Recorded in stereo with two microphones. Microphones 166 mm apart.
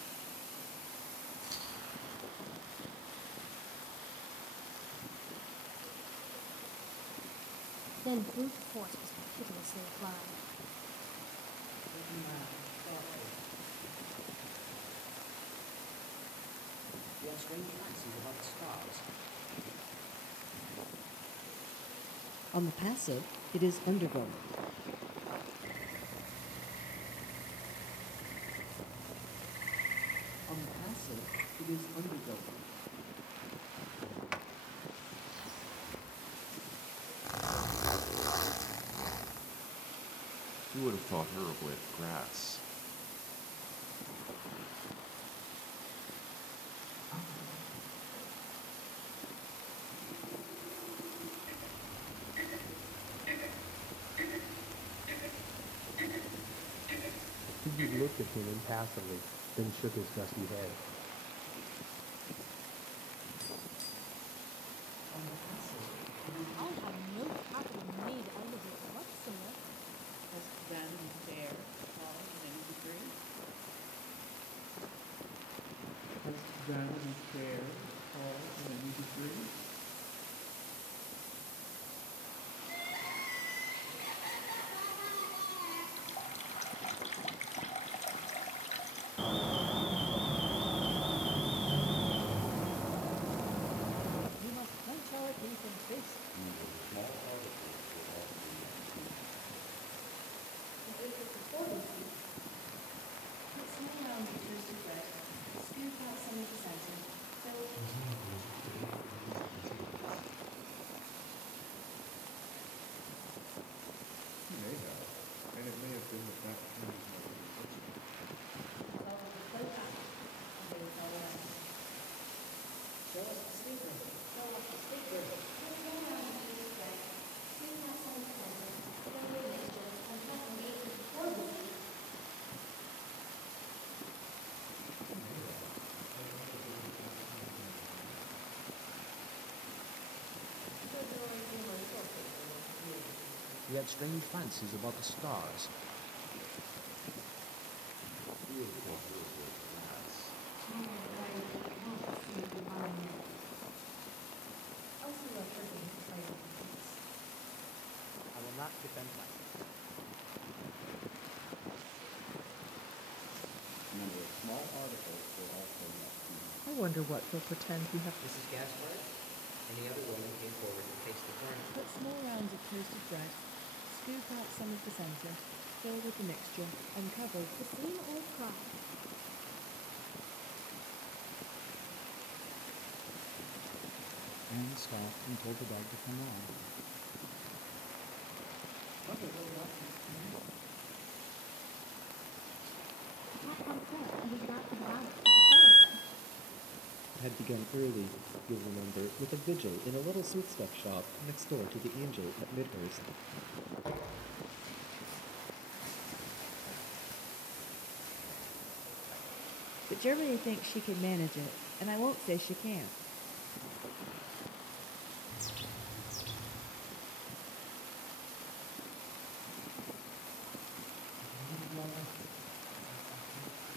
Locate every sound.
1.4 s scissors: 25° right (ahead or behind), 8.5 m
8.0 s a woman speaking: 25° right (ahead or behind), 1.2 m
11.9 s a man speaking: 80° left, 3.5 m
17.2 s a man speaking: 35° right (ahead or behind), 2.5 m
22.5 s a man speaking: 50° left (ahead or behind), 0.5 m
25.6 s a bird: 55° left (ahead or behind), 1.5 m
30.5 s a man speaking: 30° left (ahead or behind), 1.9 m
34.0 s a sliding door: 5° right (ahead or behind), 1.4 m
37.2 s a zipper: 20° left (ahead or behind), 0.6 m
40.7 s a man speaking: 5° left (ahead or behind), 1.0 m
47.1 s a running tap: centre (ahead or behind), 2 m
51.5 s ticking: 50° left (ahead or behind), 8 m
57.5 s a man speaking: 25° right (ahead or behind), 0.6 m
63.4 s tapping: 25° left (ahead or behind), 6 m
65.1 s a man speaking: 20° right (ahead or behind), 5.5 m
66.6 s a woman speaking: 30° right (ahead or behind), 0.6 m
70.3 s a woman speaking: 50° right (ahead or behind), 1.8 m
76.2 s a woman speaking: 70° left (ahead or behind), 1.7 m
82.6 s crying: 80° left, 5 m
86.0 s a running tap: 45° left (ahead or behind), 0.8 m
89.2 s an alarm: centre (ahead or behind), 1.4 m
94.4 s a man speaking: 40° left (ahead or behind), 1.8 m
96.3 s a man speaking: 75° left (ahead or behind), 2.0 m
100.8 s a woman speaking: 45° left (ahead or behind), 3.5 m
103.5 s a woman speaking: 65° right (ahead or behind), 3.5 m
107.8 s a man speaking: 70° left (ahead or behind), 4 m
114.5 s a man speaking: 65° right (ahead or behind), 2 m
118.9 s a woman speaking: 65° left (ahead or behind), 5.5 m
123.0 s a man speaking: 70° left (ahead or behind), 3.5 m
125.6 s a woman speaking: 45° right (ahead or behind), 9.5 m
130.5 s a woman speaking: 10° right (ahead or behind), 9.5 m
135.1 s a man speaking: 55° left (ahead or behind), 6.5 m
140.8 s a woman speaking: 35° left (ahead or behind), 4 m
143.7 s a man speaking: 25° right (ahead or behind), 0.9 m
148.5 s a man speaking: 75° right (ahead or behind), 2 m
150.6 s a woman speaking: centre (ahead or behind), 9 m
155.0 s a woman speaking: 20° left (ahead or behind), 5 m
158.3 s a man speaking: 15° left (ahead or behind), 1.0 m
163.9 s a man speaking: 50° left (ahead or behind), 1.3 m
166.7 s a woman speaking: 20° left (ahead or behind), 0.6 m
168.2 s a man speaking: 75° right (ahead or behind), 3 m
171.7 s a woman speaking: 55° right (ahead or behind), 0.5 m
177.6 s a woman speaking: 35° right (ahead or behind), 0.7 m
184.5 s a man speaking: 70° left (ahead or behind), 0.5 m
189.0 s a man speaking: 25° right (ahead or behind), 2.5 m
193.3 s a woman speaking: 30° left (ahead or behind), 2.0 m
195.2 s an alarm: 35° left (ahead or behind), 0.6 m
197.2 s a man speaking: 45° right (ahead or behind), 0.8 m
203.8 s tearing paper: 25° left (ahead or behind), 6 m
209.9 s a woman speaking: 50° left (ahead or behind), 0.5 m
215.3 s a bird: 45° left (ahead or behind), 1.9 m
221.2 s a man speaking: 15° right (ahead or behind), 4.5 m